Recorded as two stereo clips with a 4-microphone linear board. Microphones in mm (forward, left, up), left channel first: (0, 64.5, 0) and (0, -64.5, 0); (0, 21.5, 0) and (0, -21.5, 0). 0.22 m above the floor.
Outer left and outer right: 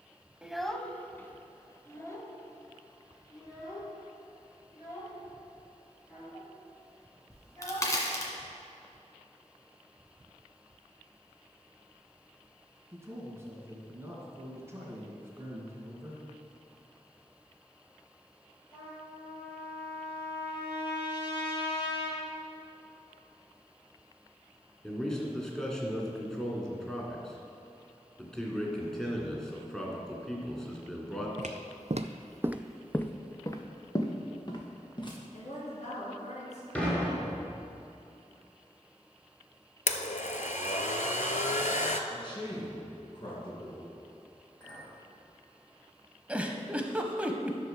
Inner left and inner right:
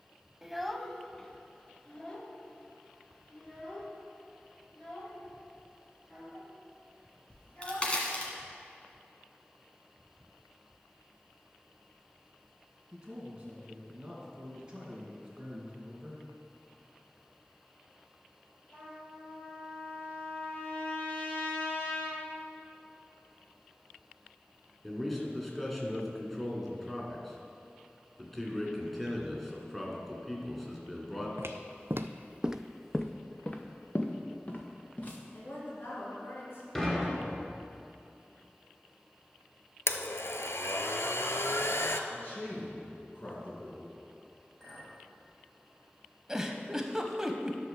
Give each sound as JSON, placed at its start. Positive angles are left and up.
{"t": 0.4, "sound": "a child speaking", "side_deg": -5, "distance_m": 0.6}
{"t": 7.3, "sound": "a crack", "side_deg": 25, "distance_m": 1.7}
{"t": 12.9, "sound": "a man speaking", "side_deg": -20, "distance_m": 2.5}
{"t": 18.7, "sound": "a trumpet", "side_deg": 35, "distance_m": 2.5}
{"t": 24.8, "sound": "a man speaking", "side_deg": 5, "distance_m": 2.0}
{"t": 31.4, "sound": "footsteps", "side_deg": -75, "distance_m": 0.8}
{"t": 35.3, "sound": "a woman speaking", "side_deg": 60, "distance_m": 3.5}
{"t": 36.8, "sound": "dishes clattering", "side_deg": 10, "distance_m": 2.5}
{"t": 39.9, "sound": "a blender", "side_deg": 80, "distance_m": 0.7}
{"t": 42.1, "sound": "a man speaking", "side_deg": 40, "distance_m": 3.0}
{"t": 44.6, "sound": "a clink", "side_deg": 5, "distance_m": 3.5}
{"t": 46.3, "sound": "a giggle", "side_deg": -10, "distance_m": 0.7}